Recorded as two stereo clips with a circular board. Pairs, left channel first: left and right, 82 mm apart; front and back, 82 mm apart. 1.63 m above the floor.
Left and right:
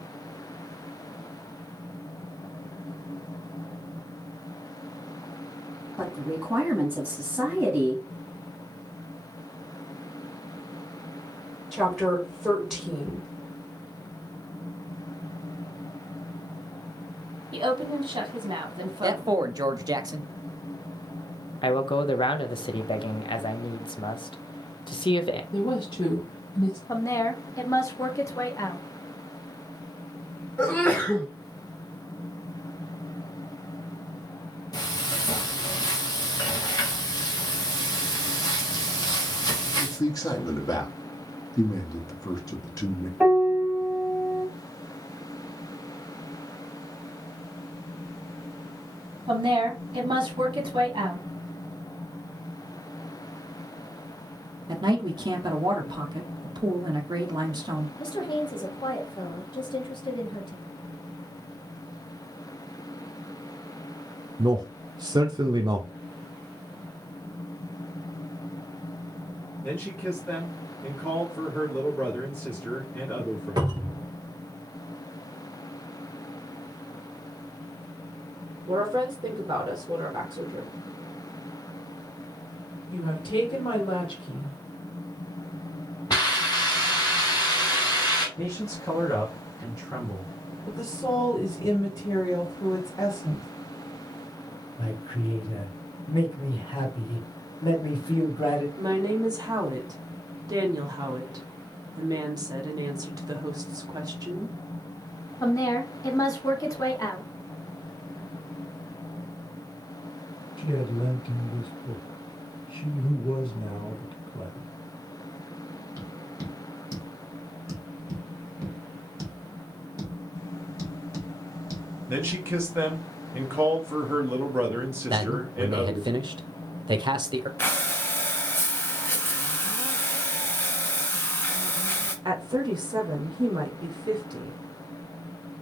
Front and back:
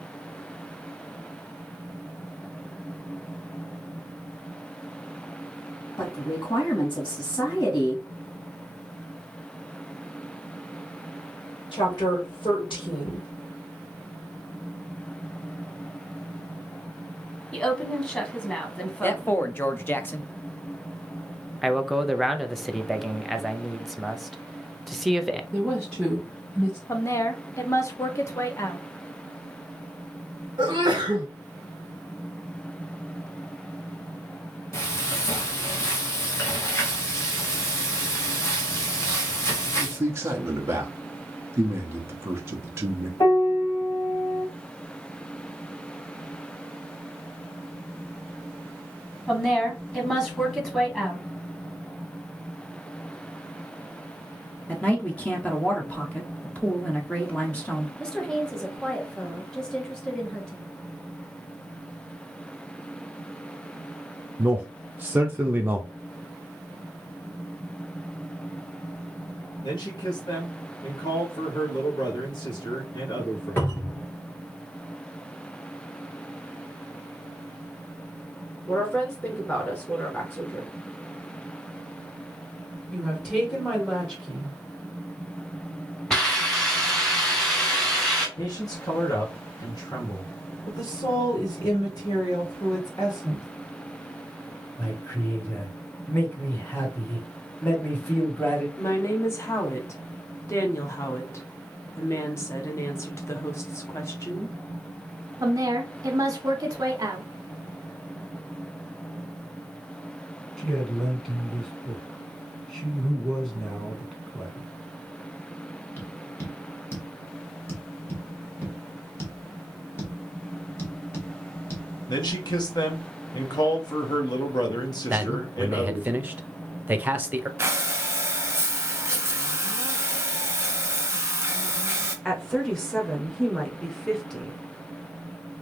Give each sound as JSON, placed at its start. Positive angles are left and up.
{"t": 6.0, "sound": "a woman speaking", "azimuth_deg": -20, "distance_m": 2.0}
{"t": 11.7, "sound": "a woman speaking", "azimuth_deg": -5, "distance_m": 2.0}
{"t": 17.5, "sound": "a woman speaking", "azimuth_deg": -80, "distance_m": 1.3}
{"t": 19.0, "sound": "a man speaking", "azimuth_deg": -60, "distance_m": 0.5}
{"t": 21.6, "sound": "a man speaking", "azimuth_deg": 90, "distance_m": 0.6}
{"t": 25.5, "sound": "a woman speaking", "azimuth_deg": 80, "distance_m": 0.9}
{"t": 26.9, "sound": "a woman speaking", "azimuth_deg": 45, "distance_m": 0.7}
{"t": 30.6, "sound": "a sneeze", "azimuth_deg": 160, "distance_m": 1.4}
{"t": 34.7, "sound": "frying", "azimuth_deg": 55, "distance_m": 1.3}
{"t": 39.8, "sound": "a man speaking", "azimuth_deg": 125, "distance_m": 0.9}
{"t": 43.2, "sound": "a piano", "azimuth_deg": 0, "distance_m": 2.5}
{"t": 49.3, "sound": "a woman speaking", "azimuth_deg": -80, "distance_m": 1.2}
{"t": 54.7, "sound": "a man speaking", "azimuth_deg": -70, "distance_m": 0.7}
{"t": 58.0, "sound": "a woman speaking", "azimuth_deg": 80, "distance_m": 1.2}
{"t": 64.4, "sound": "a man speaking", "azimuth_deg": -115, "distance_m": 0.5}
{"t": 69.6, "sound": "a man speaking", "azimuth_deg": 15, "distance_m": 1.3}
{"t": 73.6, "sound": "a cupboard door", "azimuth_deg": -60, "distance_m": 1.3}
{"t": 78.7, "sound": "a woman speaking", "azimuth_deg": -70, "distance_m": 1.8}
{"t": 82.9, "sound": "a woman speaking", "azimuth_deg": 80, "distance_m": 1.7}
{"t": 86.1, "sound": "a hiss", "azimuth_deg": 85, "distance_m": 2.0}
{"t": 88.4, "sound": "a man speaking", "azimuth_deg": 35, "distance_m": 1.0}
{"t": 90.7, "sound": "a woman speaking", "azimuth_deg": 40, "distance_m": 1.5}
{"t": 94.8, "sound": "a man speaking", "azimuth_deg": 65, "distance_m": 1.8}
{"t": 98.8, "sound": "a woman speaking", "azimuth_deg": -55, "distance_m": 1.0}
{"t": 105.4, "sound": "a woman speaking", "azimuth_deg": 135, "distance_m": 1.1}
{"t": 110.6, "sound": "a man speaking", "azimuth_deg": 85, "distance_m": 2.0}
{"t": 116.0, "sound": "tapping", "azimuth_deg": -55, "distance_m": 1.5}
{"t": 122.1, "sound": "a man speaking", "azimuth_deg": -30, "distance_m": 1.0}
{"t": 125.1, "sound": "a man speaking", "azimuth_deg": -115, "distance_m": 0.6}
{"t": 127.6, "sound": "breathing", "azimuth_deg": 140, "distance_m": 0.6}
{"t": 132.2, "sound": "a woman speaking", "azimuth_deg": -85, "distance_m": 0.8}